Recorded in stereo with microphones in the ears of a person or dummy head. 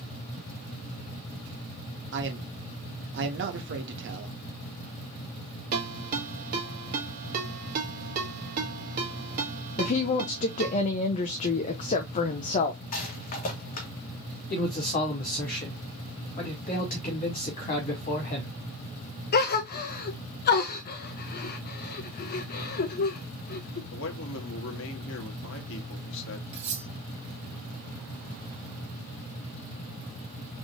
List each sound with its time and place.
2.1 s a man speaking: 50° right (ahead or behind), 0.7 m
5.7 s a ringtone: 45° right (ahead or behind), 1.4 m
9.8 s a woman speaking: 40° left (ahead or behind), 0.6 m
12.9 s a rattle: 45° left (ahead or behind), 1.1 m
14.5 s a man speaking: 40° left (ahead or behind), 1.7 m
19.3 s a gasp: 50° left (ahead or behind), 0.7 m
23.9 s a man speaking: 60° left (ahead or behind), 1.2 m
26.5 s cutlery clinking: 35° right (ahead or behind), 1.5 m